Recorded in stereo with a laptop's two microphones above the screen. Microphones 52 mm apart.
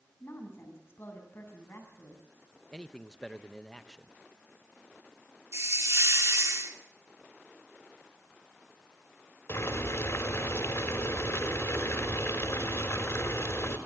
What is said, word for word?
Nonsense, exploded person rescued. Anything was better than inaction.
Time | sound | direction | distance
0.2 | a woman speaking | 50° left (ahead or behind) | 8 m
2.7 | a man speaking | 15° left (ahead or behind) | 0.9 m
5.5 | a hiss | 75° right (ahead or behind) | 1.9 m
9.5 | boiling | 60° left (ahead or behind) | 3.5 m